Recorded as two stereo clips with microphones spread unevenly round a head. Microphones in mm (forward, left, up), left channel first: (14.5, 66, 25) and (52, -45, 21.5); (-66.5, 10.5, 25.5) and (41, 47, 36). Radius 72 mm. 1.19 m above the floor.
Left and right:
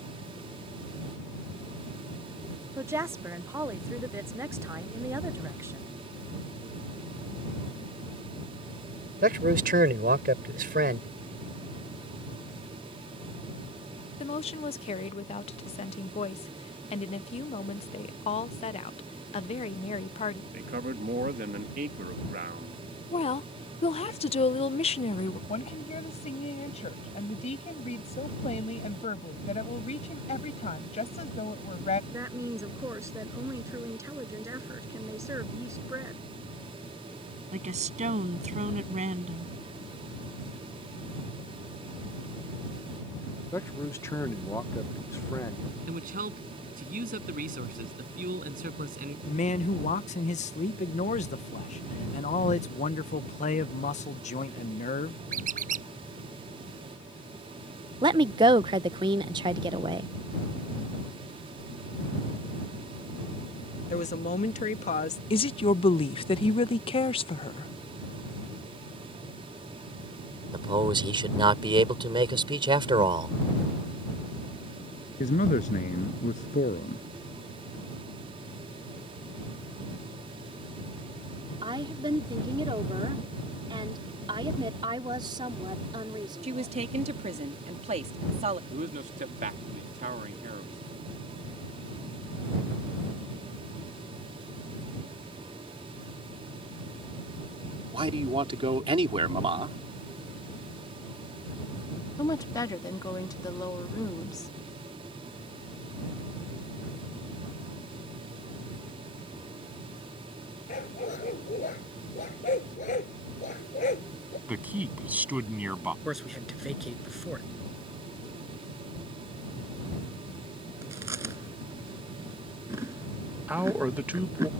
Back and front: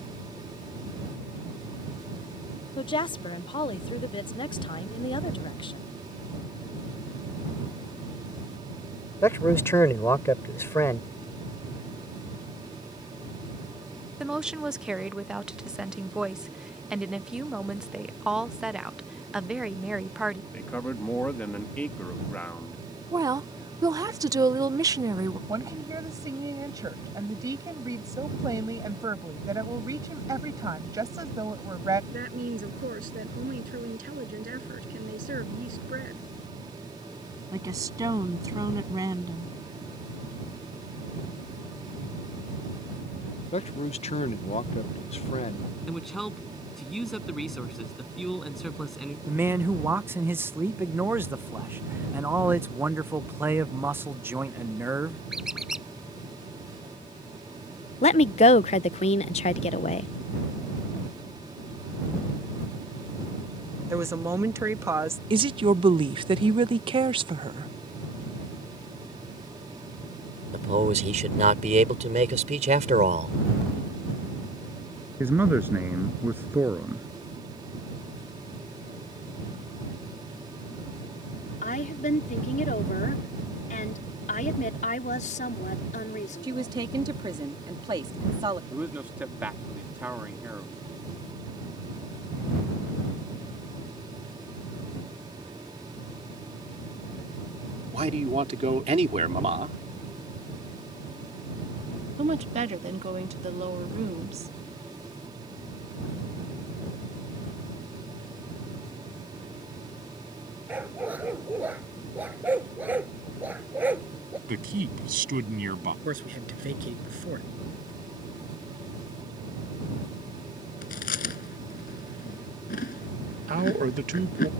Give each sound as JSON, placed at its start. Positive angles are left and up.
{"t": 2.8, "sound": "a woman speaking", "azimuth_deg": -135}
{"t": 9.2, "sound": "a man speaking", "azimuth_deg": -85}
{"t": 14.2, "sound": "a woman speaking", "azimuth_deg": 105}
{"t": 20.5, "sound": "a man speaking", "azimuth_deg": -80}
{"t": 23.1, "sound": "a woman speaking", "azimuth_deg": 80}
{"t": 25.5, "sound": "a woman speaking", "azimuth_deg": 80}
{"t": 32.1, "sound": "a woman speaking", "azimuth_deg": -5}
{"t": 37.5, "sound": "a woman speaking", "azimuth_deg": -50}
{"t": 43.5, "sound": "a man speaking", "azimuth_deg": 180}
{"t": 45.9, "sound": "a man speaking", "azimuth_deg": -70}
{"t": 49.3, "sound": "a man speaking", "azimuth_deg": 90}
{"t": 55.3, "sound": "a squeak", "azimuth_deg": -65}
{"t": 58.0, "sound": "a woman speaking", "azimuth_deg": -130}
{"t": 63.9, "sound": "a woman speaking", "azimuth_deg": 85}
{"t": 65.3, "sound": "a woman speaking", "azimuth_deg": 65}
{"t": 70.5, "sound": "a man speaking", "azimuth_deg": -25}
{"t": 75.2, "sound": "a man speaking", "azimuth_deg": 90}
{"t": 81.6, "sound": "a woman speaking", "azimuth_deg": -130}
{"t": 86.4, "sound": "a woman speaking", "azimuth_deg": -40}
{"t": 88.7, "sound": "a man speaking", "azimuth_deg": -60}
{"t": 97.9, "sound": "a man speaking", "azimuth_deg": -30}
{"t": 102.2, "sound": "a woman speaking", "azimuth_deg": 50}
{"t": 110.7, "sound": "a dog barking", "azimuth_deg": 95}
{"t": 114.5, "sound": "a man speaking", "azimuth_deg": 5}
{"t": 116.0, "sound": "a man speaking", "azimuth_deg": 15}
{"t": 120.8, "sound": "chewing", "azimuth_deg": -145}
{"t": 123.5, "sound": "a man speaking", "azimuth_deg": 5}